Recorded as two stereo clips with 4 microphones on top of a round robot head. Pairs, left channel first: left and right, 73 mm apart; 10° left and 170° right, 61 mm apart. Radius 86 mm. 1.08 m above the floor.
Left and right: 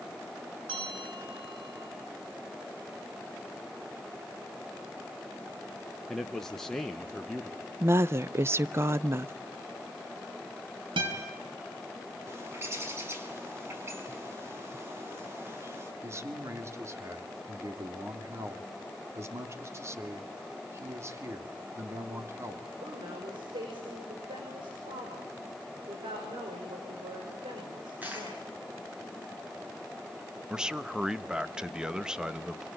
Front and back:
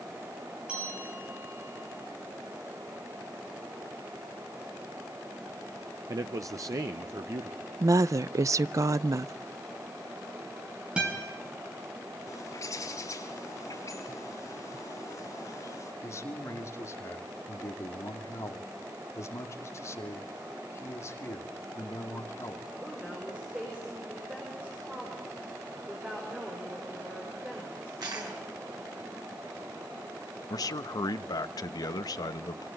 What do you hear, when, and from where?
0.7 s a bell: 95° right, 5.5 m
6.1 s a man speaking: 175° left, 1.2 m
7.8 s a woman speaking: 145° right, 0.6 m
11.0 s a guitar: 95° right, 5.5 m
12.3 s a bird: 35° right, 5.5 m
16.0 s a man speaking: 40° right, 2.5 m
22.8 s a woman speaking: 95° right, 6 m
28.0 s a dropped coin: 160° right, 7 m
30.5 s a man speaking: 10° right, 1.2 m